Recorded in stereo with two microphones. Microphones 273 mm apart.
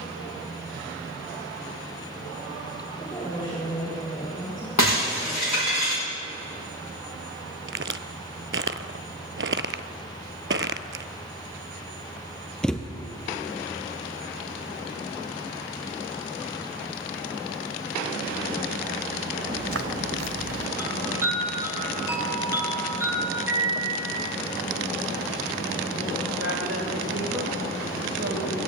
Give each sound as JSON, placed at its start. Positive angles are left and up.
{"t": 3.0, "sound": "a woman speaking", "side_deg": 20, "distance_m": 4.0}
{"t": 4.8, "sound": "breaking glass", "side_deg": 75, "distance_m": 7.0}
{"t": 7.7, "sound": "a crack", "side_deg": -50, "distance_m": 0.5}
{"t": 12.6, "sound": "a thud", "side_deg": 5, "distance_m": 1.4}
{"t": 19.5, "sound": "footsteps", "side_deg": -50, "distance_m": 1.9}
{"t": 20.8, "sound": "a chime", "side_deg": -10, "distance_m": 3.5}
{"t": 26.4, "sound": "a woman speaking", "side_deg": -55, "distance_m": 6.0}